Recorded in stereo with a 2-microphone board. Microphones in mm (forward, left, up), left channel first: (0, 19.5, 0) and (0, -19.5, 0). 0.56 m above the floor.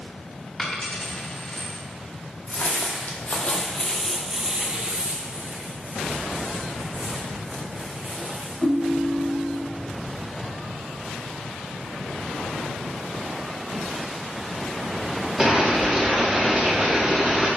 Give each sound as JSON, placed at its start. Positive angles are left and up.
{"t": 0.6, "sound": "a dropped coin", "side_deg": 20, "distance_m": 0.8}
{"t": 2.5, "sound": "footsteps", "side_deg": 55, "distance_m": 1.0}
{"t": 8.6, "sound": "a ringtone", "side_deg": -5, "distance_m": 0.9}
{"t": 15.4, "sound": "boiling", "side_deg": -25, "distance_m": 1.1}